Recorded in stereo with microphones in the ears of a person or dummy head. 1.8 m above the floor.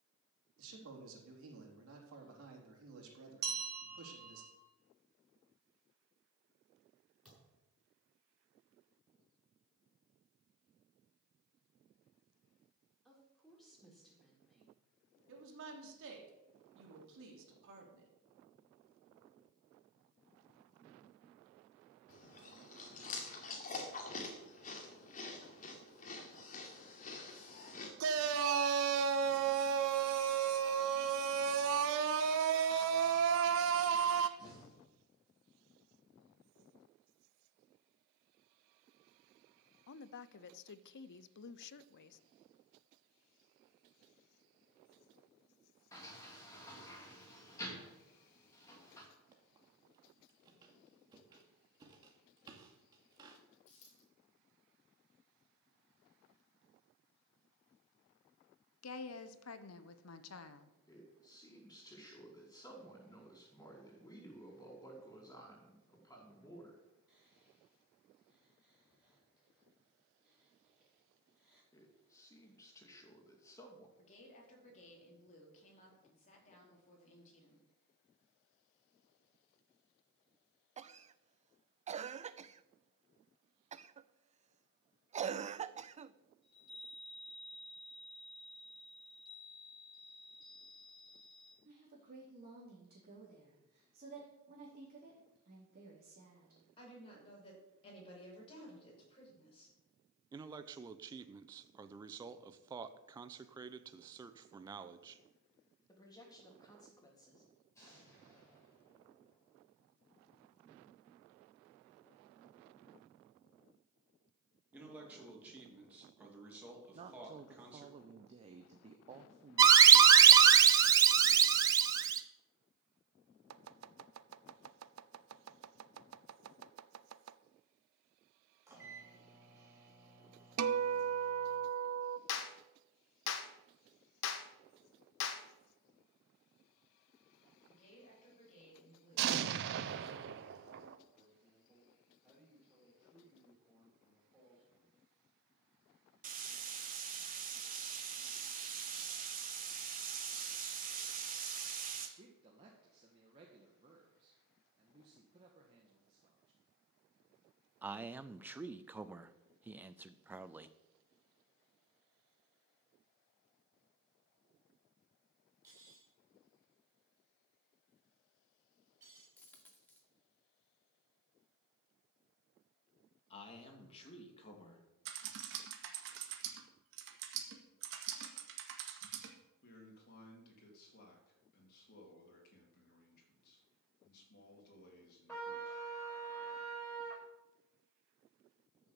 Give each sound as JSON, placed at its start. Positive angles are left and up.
{"t": 0.6, "sound": "a man speaking", "side_deg": -85, "distance_m": 3.5}
{"t": 3.4, "sound": "a bell", "side_deg": -60, "distance_m": 2.0}
{"t": 7.2, "sound": "a thud", "side_deg": 5, "distance_m": 8.0}
{"t": 13.1, "sound": "a woman speaking", "side_deg": -5, "distance_m": 4.5}
{"t": 15.3, "sound": "a woman speaking", "side_deg": -75, "distance_m": 3.5}
{"t": 22.1, "sound": "chewing", "side_deg": 40, "distance_m": 2.5}
{"t": 28.0, "sound": "a shout", "side_deg": -75, "distance_m": 1.5}
{"t": 34.4, "sound": "an explosion", "side_deg": 25, "distance_m": 7.5}
{"t": 39.9, "sound": "a woman speaking", "side_deg": 55, "distance_m": 0.7}
{"t": 45.9, "sound": "a sliding door", "side_deg": 20, "distance_m": 3.0}
{"t": 49.3, "sound": "a squeak", "side_deg": -15, "distance_m": 2.0}
{"t": 53.7, "sound": "a dropped coin", "side_deg": 40, "distance_m": 3.5}
{"t": 58.8, "sound": "a woman speaking", "side_deg": 80, "distance_m": 1.3}
{"t": 60.9, "sound": "a man speaking", "side_deg": 10, "distance_m": 5.0}
{"t": 67.1, "sound": "whispering", "side_deg": 0, "distance_m": 7.5}
{"t": 71.7, "sound": "a man speaking", "side_deg": 20, "distance_m": 2.5}
{"t": 74.0, "sound": "a woman speaking", "side_deg": 45, "distance_m": 4.5}
{"t": 80.8, "sound": "a cough", "side_deg": -40, "distance_m": 0.6}
{"t": 86.4, "sound": "a chime", "side_deg": 30, "distance_m": 7.5}
{"t": 91.7, "sound": "a woman speaking", "side_deg": -55, "distance_m": 4.0}
{"t": 96.8, "sound": "a woman speaking", "side_deg": 35, "distance_m": 6.5}
{"t": 100.3, "sound": "a man speaking", "side_deg": -15, "distance_m": 0.8}
{"t": 105.9, "sound": "a man speaking", "side_deg": 10, "distance_m": 3.0}
{"t": 107.8, "sound": "an explosion", "side_deg": 20, "distance_m": 7.5}
{"t": 114.7, "sound": "a man speaking", "side_deg": -5, "distance_m": 3.0}
{"t": 116.9, "sound": "a woman speaking", "side_deg": -40, "distance_m": 0.9}
{"t": 119.6, "sound": "an alarm", "side_deg": -15, "distance_m": 0.9}
{"t": 123.5, "sound": "chopping", "side_deg": -75, "distance_m": 0.6}
{"t": 128.7, "sound": "a microwave", "side_deg": -20, "distance_m": 3.5}
{"t": 130.6, "sound": "a guitar", "side_deg": -75, "distance_m": 0.9}
{"t": 132.3, "sound": "a clap", "side_deg": 70, "distance_m": 1.3}
{"t": 137.7, "sound": "a woman speaking", "side_deg": 45, "distance_m": 8.0}
{"t": 139.2, "sound": "an explosion", "side_deg": -55, "distance_m": 0.9}
{"t": 141.2, "sound": "a man speaking", "side_deg": 0, "distance_m": 7.0}
{"t": 146.2, "sound": "frying", "side_deg": -45, "distance_m": 1.4}
{"t": 152.2, "sound": "a man speaking", "side_deg": -25, "distance_m": 1.8}
{"t": 157.8, "sound": "a man speaking", "side_deg": -15, "distance_m": 0.6}
{"t": 165.6, "sound": "cutlery clinking", "side_deg": -10, "distance_m": 6.0}
{"t": 169.4, "sound": "a dropped coin", "side_deg": 5, "distance_m": 2.0}
{"t": 173.3, "sound": "a man speaking", "side_deg": 35, "distance_m": 2.5}
{"t": 175.1, "sound": "typing on a keyboard", "side_deg": -65, "distance_m": 1.9}
{"t": 179.6, "sound": "a man speaking", "side_deg": 55, "distance_m": 4.0}
{"t": 185.3, "sound": "a trumpet", "side_deg": 5, "distance_m": 5.5}